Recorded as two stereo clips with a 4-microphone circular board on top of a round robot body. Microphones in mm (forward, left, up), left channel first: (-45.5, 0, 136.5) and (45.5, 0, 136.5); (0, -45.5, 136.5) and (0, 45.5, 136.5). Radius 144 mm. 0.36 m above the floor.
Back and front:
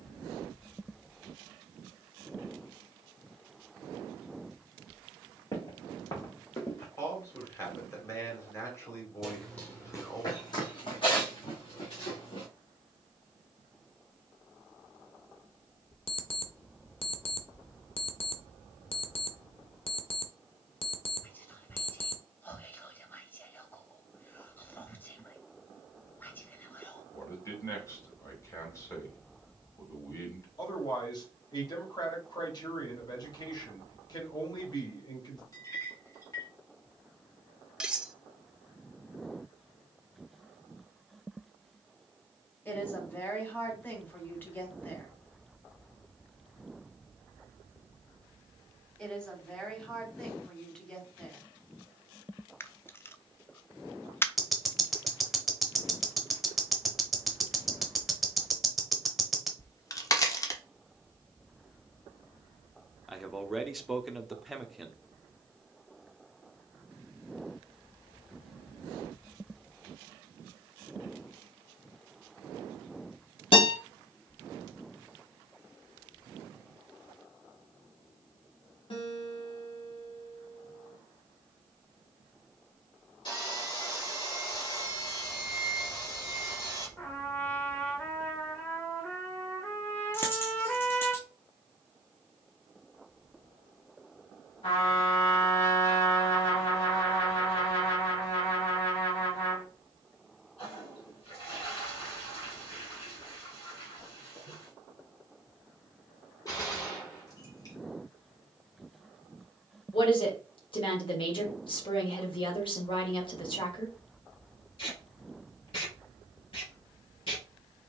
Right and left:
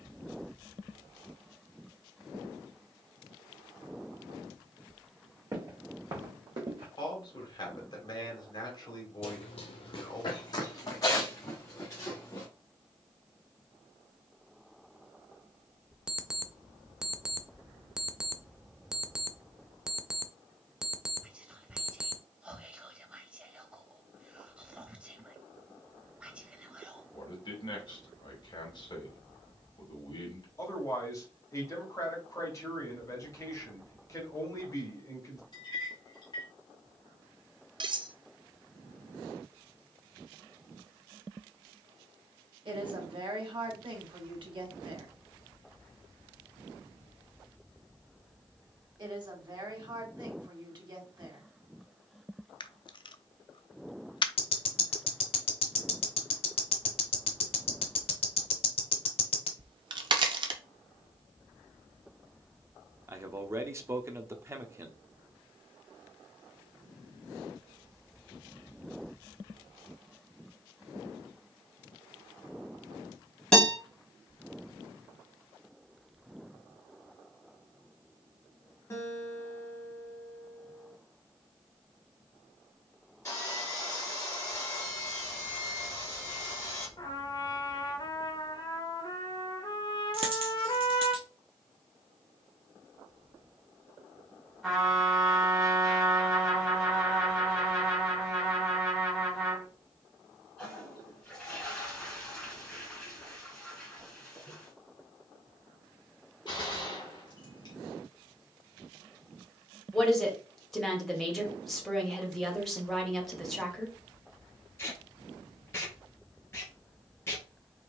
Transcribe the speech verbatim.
Hobbes would have it that man is naturally void of will. What it did next, I can't say, for the wind. Otherwise, a democratic criterion of education can only be in con- It is a very hard thing for you to get there. It is a very hard thing for you to get there. I have already spoken of the pemmican. What is it? Demanded the major, spurring ahead of the others and riding up to the tracker.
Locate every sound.
5.5 s footsteps: 150° left, 3 m; by 6.9 s 120° left, 1.9 m
7.0 s a man speaking: 125° right, 2 m
9.2 s running footsteps: 80° right, 0.9 m; by 12.5 s 155° right, 3 m
16.1 s an alarm clock: 170° left, 0.6 m
21.2 s whispering: 150° left, 0.9 m
27.1 s a man speaking: 125° right, 2.5 m
30.6 s a man speaking: 145° right, 2 m
35.5 s a clink: 125° right, 2.5 m
37.8 s cutlery clinking: 80° left, 0.8 m
42.6 s a woman speaking: 115° left, 2 m
49.0 s a woman speaking: 105° left, 2 m
52.6 s a camera shutter: 115° right, 0.6 m
54.4 s ticking: 85° right, 0.9 m
59.6 s a crack: 125° left, 0.7 m
63.1 s a man speaking: 90° left, 1.0 m
73.5 s a guitar: 170° right, 2 m
78.9 s a guitar: 150° right, 1.7 m
83.2 s sawing: 150° right, 3.5 m
87.0 s a trumpet: 110° right, 1.6 m
90.1 s a dropped coin: 115° left, 0.8 m
94.6 s a trumpet: straight behind, 3 m
100.6 s a toilet flushing: 170° right, 3.5 m
106.5 s a gunshot: 130° right, 2.5 m
109.9 s a woman speaking: 175° right, 2 m
114.8 s tape being pulled: 155° right, 3 m